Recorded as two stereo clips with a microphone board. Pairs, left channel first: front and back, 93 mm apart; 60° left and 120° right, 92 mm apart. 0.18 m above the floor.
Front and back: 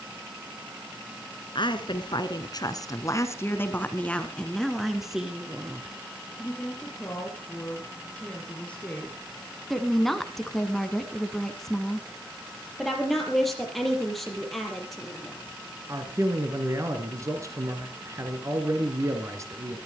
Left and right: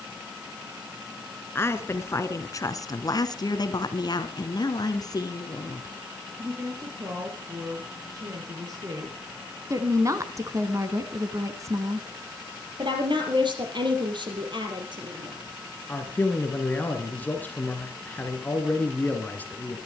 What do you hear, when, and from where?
1.6 s a woman speaking: straight ahead, 2.0 m; by 5.9 s 105° left, 2.5 m
6.4 s a woman speaking: 75° right, 3 m
9.7 s a woman speaking: 85° right, 1.7 m
12.8 s a woman speaking: 90° right, 5 m
15.9 s a man speaking: 130° left, 2.5 m